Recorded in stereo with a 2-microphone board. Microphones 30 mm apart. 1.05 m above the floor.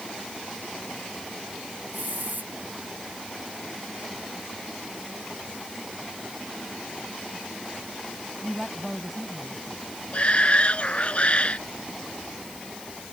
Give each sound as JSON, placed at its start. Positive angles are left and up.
{"t": 1.9, "sound": "a hiss", "side_deg": -85}
{"t": 8.4, "sound": "a woman speaking", "side_deg": 0}
{"t": 10.1, "sound": "a shout", "side_deg": 40}